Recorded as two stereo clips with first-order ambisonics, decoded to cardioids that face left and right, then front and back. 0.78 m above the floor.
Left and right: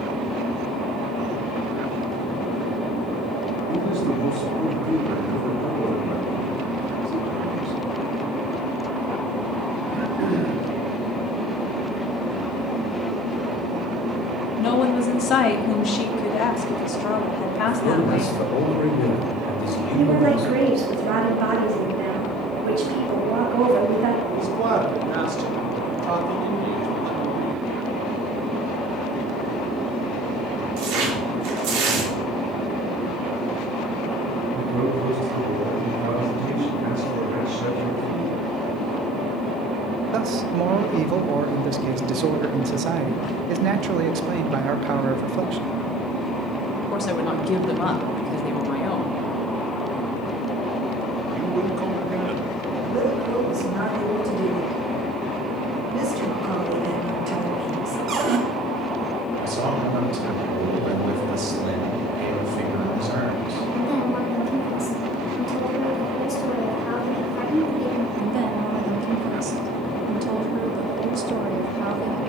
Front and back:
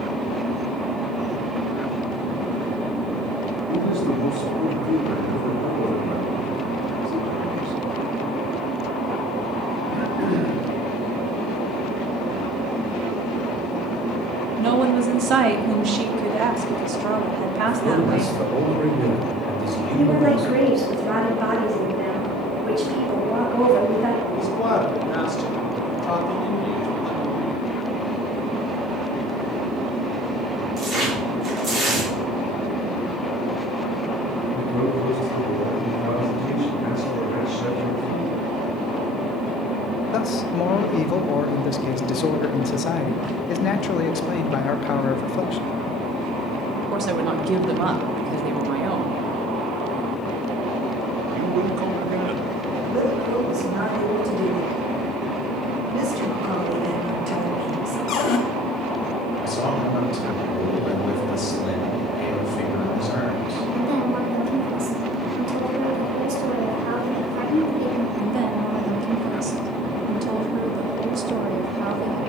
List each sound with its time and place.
3.7 s a man speaking: 130° right, 5.5 m
9.9 s throat clearing: 150° right, 5.5 m
14.6 s a woman speaking: 140° left, 1.4 m
17.6 s a man speaking: 115° left, 2.5 m
20.0 s a woman speaking: 110° right, 1.6 m
24.2 s a man speaking: 80° right, 2.5 m
30.8 s tearing paper: 115° right, 4.5 m
34.5 s a man speaking: 110° right, 4.5 m
40.1 s a man speaking: 50° right, 0.8 m
46.9 s a woman speaking: 140° left, 1.0 m
51.3 s a man speaking: 155° right, 1.2 m
52.8 s a woman speaking: 145° right, 4 m
58.1 s a cupboard door: 40° right, 2 m
59.4 s a man speaking: 70° right, 3.5 m
63.7 s a woman speaking: 160° left, 3 m
68.2 s a woman speaking: 130° right, 1.2 m